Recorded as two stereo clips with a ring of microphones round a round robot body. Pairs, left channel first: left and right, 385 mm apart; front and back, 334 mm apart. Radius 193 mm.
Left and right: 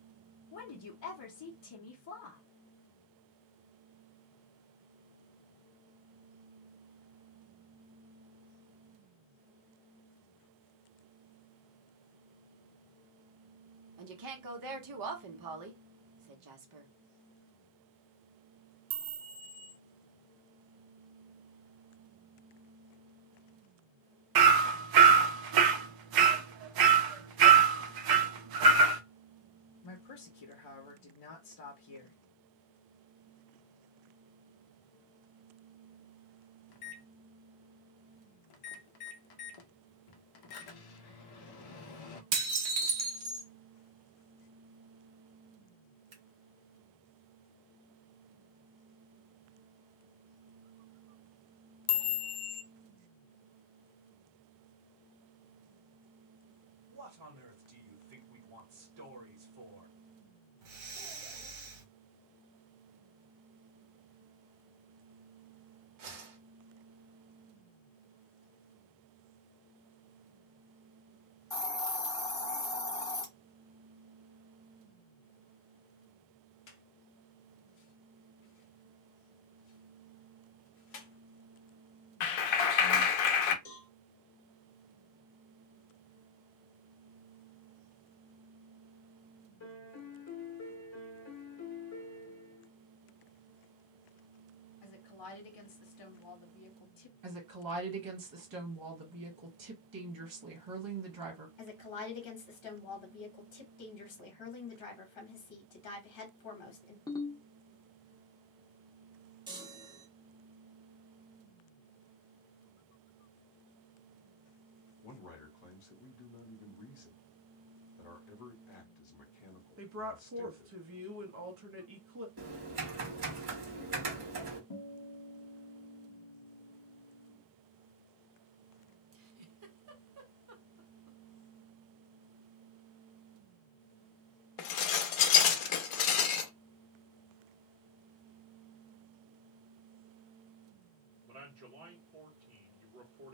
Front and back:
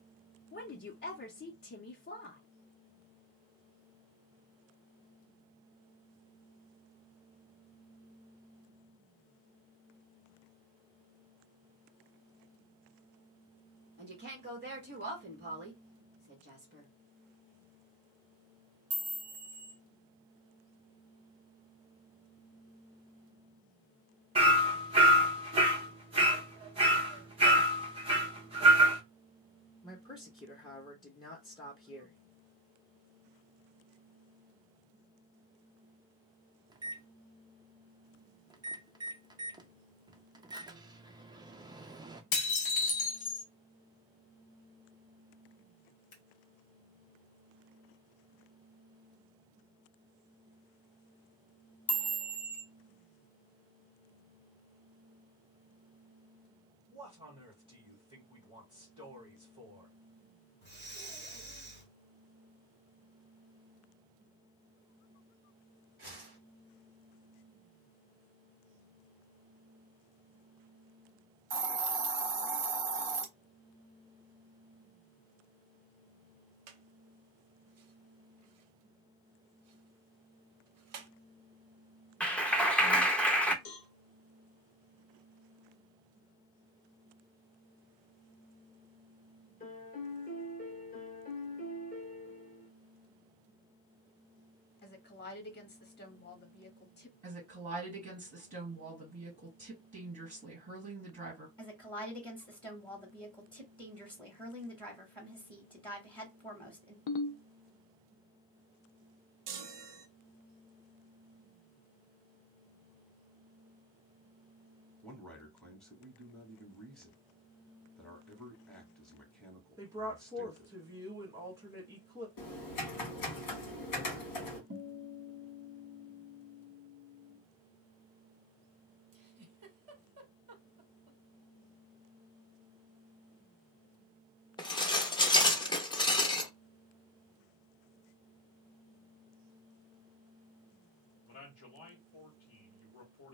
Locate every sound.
0.5 s a woman speaking: 55° left, 0.6 m
14.0 s a woman speaking: 120° right, 0.8 m
18.9 s a chime: 120° right, 1.5 m
24.4 s hammering: 110° right, 0.5 m
29.8 s a man speaking: 75° left, 0.7 m
36.7 s a microwave: 105° left, 0.5 m
42.3 s dishes clattering: 40° right, 0.6 m
46.1 s scissors: 35° right, 1.0 m
51.9 s a chime: 85° left, 0.5 m
56.9 s a man speaking: 110° right, 1.3 m
60.6 s breathing: 120° right, 1.3 m
66.0 s a whoosh: 115° right, 1.0 m
71.5 s a hiss: 170° left, 0.9 m
76.7 s a squeak: 145° left, 0.6 m
82.2 s a clap: 85° left, 0.6 m
83.7 s a cowbell: 20° left, 0.8 m
89.6 s a piano: 60° left, 0.8 m
94.8 s a woman speaking: 60° left, 1.0 m
97.2 s a woman speaking: 115° right, 1.5 m
101.6 s a woman speaking: 75° left, 1.0 m
107.1 s a ringtone: 10° left, 0.5 m
109.5 s a chime: 170° right, 0.6 m
115.0 s a man speaking: 80° left, 1.0 m
119.8 s a woman speaking: 105° right, 0.8 m
122.4 s typing on a keyboard: 35° right, 1.1 m
124.7 s a guitar: 135° left, 1.0 m
129.1 s a giggle: 135° right, 0.8 m
134.6 s dishes clattering: 80° left, 0.6 m
141.3 s a man speaking: 45° right, 0.9 m